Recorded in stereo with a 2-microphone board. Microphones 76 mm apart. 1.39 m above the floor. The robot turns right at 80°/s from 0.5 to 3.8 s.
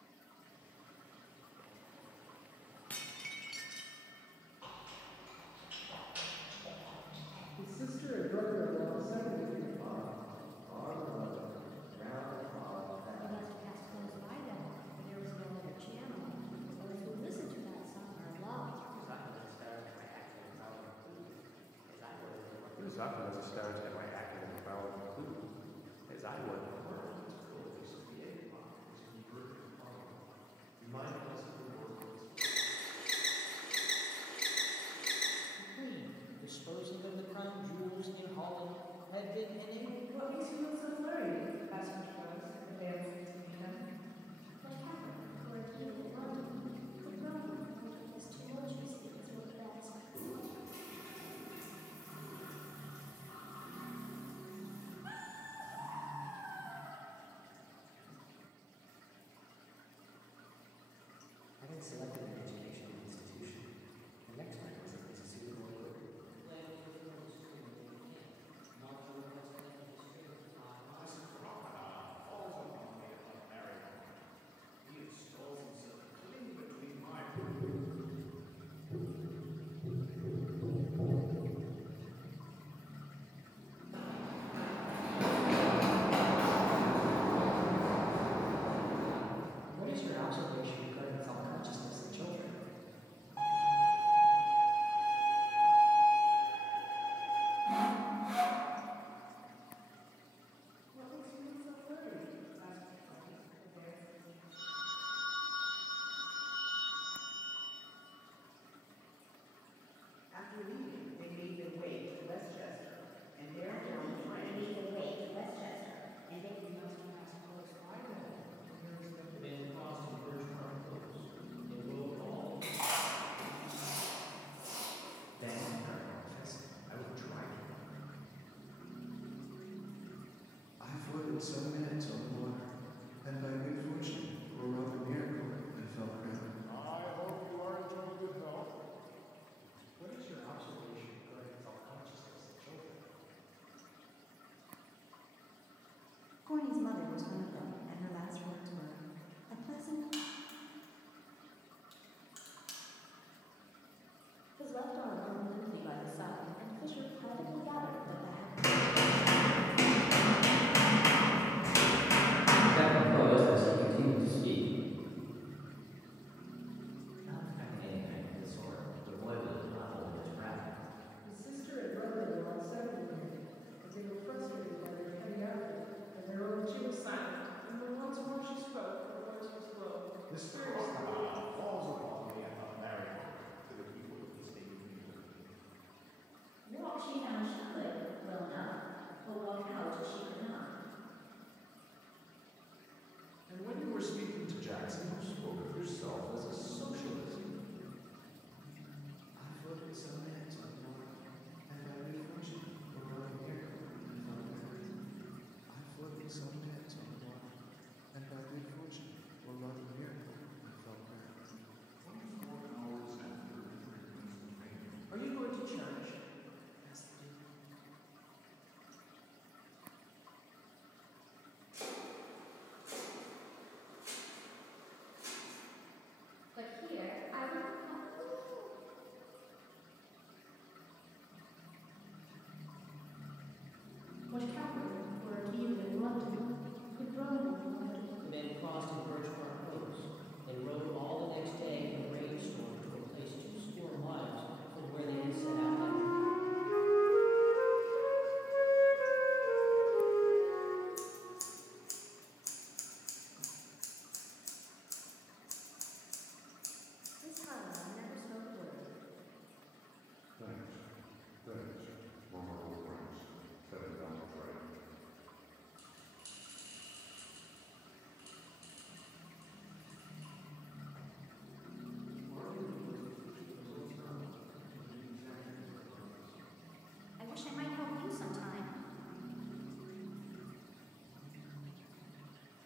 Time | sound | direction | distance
2.9 | dishes clattering | 135° left | 0.6 m
4.6 | chewing | 20° right (ahead or behind) | 2.5 m
7.6 | a woman speaking | 55° left (ahead or behind) | 0.6 m
9.8 | a man speaking | 35° right (ahead or behind) | 1.6 m
13.2 | a woman speaking | 10° left (ahead or behind) | 0.6 m
18.9 | a man speaking | 35° right (ahead or behind) | 1.0 m
22.8 | a man speaking | 40° left (ahead or behind) | 0.6 m
26.7 | a man speaking | 55° right (ahead or behind) | 1.6 m
32.4 | an alarm | 10° left (ahead or behind) | 0.6 m
35.6 | a man speaking | 60° left (ahead or behind) | 0.7 m
40.1 | a woman speaking | 50° right (ahead or behind) | 1.7 m
44.6 | a woman speaking | 85° right | 1.3 m
50.1 | a toilet flushing | 45° left (ahead or behind) | 1.8 m
55.0 | laughter | 35° right (ahead or behind) | 1.1 m
61.6 | a man speaking | 35° left (ahead or behind) | 1.0 m
66.3 | a man speaking | 80° right | 1.8 m
71.0 | a man speaking | 25° left (ahead or behind) | 1.5 m
77.3 | tapping | 30° right (ahead or behind) | 1.6 m
83.9 | running footsteps | 50° right (ahead or behind) | 2.0 m
89.8 | a man speaking | 75° right (ahead or behind) | 0.8 m
93.4 | a violin | 30° left (ahead or behind) | 1.4 m
97.7 | sawing | 5° right (ahead or behind) | 0.6 m
100.9 | a woman speaking | 80° right | 1.9 m
104.5 | a phone ringing | 70° left (ahead or behind) | 2 m
110.3 | a woman speaking | 35° left (ahead or behind) | 2.5 m
113.7 | a woman speaking | 35° left (ahead or behind) | 1.1 m
116.6 | a woman speaking | 45° right (ahead or behind) | 1.3 m
119.3 | a man speaking | 15° left (ahead or behind) | 1.5 m
122.6 | chewing | 60° right (ahead or behind) | 2 m
125.3 | a man speaking | 65° left (ahead or behind) | 1.1 m
130.8 | a man speaking | 45° left (ahead or behind) | 1.3 m
136.7 | a man speaking | 55° left (ahead or behind) | 0.6 m
140.0 | a man speaking | 5° right (ahead or behind) | 0.8 m
146.5 | a woman speaking | 40° left (ahead or behind) | 0.9 m
150.1 | a crack | centre (ahead or behind) | 1.6 m
154.6 | a woman speaking | 55° left (ahead or behind) | 0.9 m
158.6 | hammering | 40° left (ahead or behind) | 0.6 m
162.6 | a man speaking | 85° left | 2 m
167.2 | a man speaking | 85° right | 2 m
171.2 | a woman speaking | 65° left (ahead or behind) | 1.7 m
176.7 | a woman speaking | 65° right (ahead or behind) | 1.4 m
180.3 | a man speaking | 65° right (ahead or behind) | 0.6 m
183.7 | a man speaking | 25° right (ahead or behind) | 0.9 m
186.7 | a woman speaking | 35° right (ahead or behind) | 1.9 m
193.5 | a man speaking | 5° right (ahead or behind) | 1.5 m
199.4 | a man speaking | 60° left (ahead or behind) | 1.3 m
205.7 | a man speaking | 60° left (ahead or behind) | 0.6 m
212.0 | a man speaking | 5° right (ahead or behind) | 1.5 m
215.1 | a woman speaking | 50° left (ahead or behind) | 1.1 m
221.7 | chopping | 45° right (ahead or behind) | 2 m
226.6 | a woman speaking | 70° right (ahead or behind) | 1.5 m
228.0 | a bird | 50° left (ahead or behind) | 0.5 m
234.3 | a woman speaking | 5° right (ahead or behind) | 2 m
238.2 | a man speaking | 80° left | 1.2 m
245.0 | a flute | 45° left (ahead or behind) | 0.6 m
251.0 | scissors | 40° left (ahead or behind) | 0.7 m
257.2 | a woman speaking | 20° right (ahead or behind) | 1.0 m
260.4 | a man speaking | 45° right (ahead or behind) | 0.7 m
265.8 | a bell | 55° right (ahead or behind) | 2.5 m
270.9 | writing | 80° right | 2 m
272.3 | a man speaking | 15° right (ahead or behind) | 2 m
277.2 | a woman speaking | 5° left (ahead or behind) | 1.1 m